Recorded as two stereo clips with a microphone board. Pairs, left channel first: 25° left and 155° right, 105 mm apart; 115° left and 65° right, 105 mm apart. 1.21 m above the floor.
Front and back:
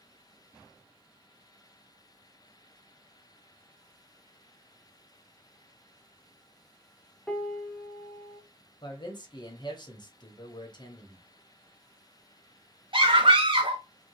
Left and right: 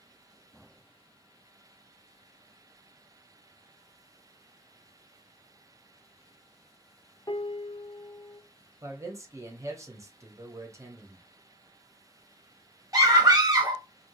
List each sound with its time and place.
7.3 s a piano: 100° left, 0.6 m
8.8 s a man speaking: 10° right, 1.1 m
12.9 s a scream: 120° right, 1.4 m